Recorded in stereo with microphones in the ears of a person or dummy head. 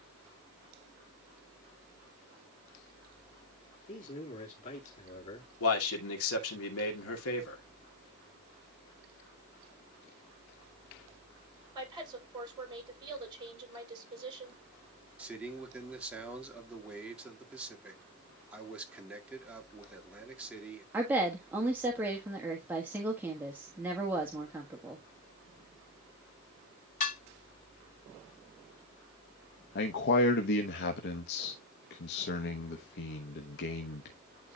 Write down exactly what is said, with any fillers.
These numerous bites, however... Why should an exception be made in her favor? My pets, of course, were made to feel the change in my disposition. Sitting within the sounds of the waves of the Pacific, I was connected up with Atlantic City. Our bed, only separated from the earth by a single canvas, never was more comfortable. I inquired of the inhabitants concerning the fiend and gained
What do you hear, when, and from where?
3.9 s a man speaking: 35° left (ahead or behind), 2 m
5.6 s a man speaking: 85° left, 2 m
11.8 s a woman speaking: 25° right (ahead or behind), 5.5 m
15.2 s a man speaking: 10° right (ahead or behind), 2 m
20.9 s a woman speaking: 10° right (ahead or behind), 1.4 m
27.0 s dishes clattering: 40° left (ahead or behind), 0.9 m
29.8 s a man speaking: 60° left (ahead or behind), 1.0 m